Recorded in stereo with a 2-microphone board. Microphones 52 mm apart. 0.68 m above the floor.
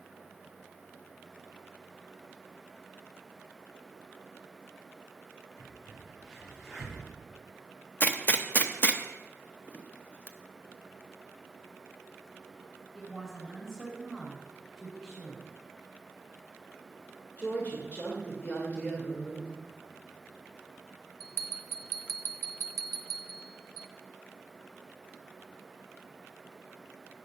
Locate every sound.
5.6 s a crack: 10° left (ahead or behind), 3 m
8.0 s a gunshot: 30° left (ahead or behind), 0.7 m
12.9 s a woman speaking: centre (ahead or behind), 3 m
17.4 s a woman speaking: 30° left (ahead or behind), 2.5 m
21.2 s a bell: 50° right (ahead or behind), 1.1 m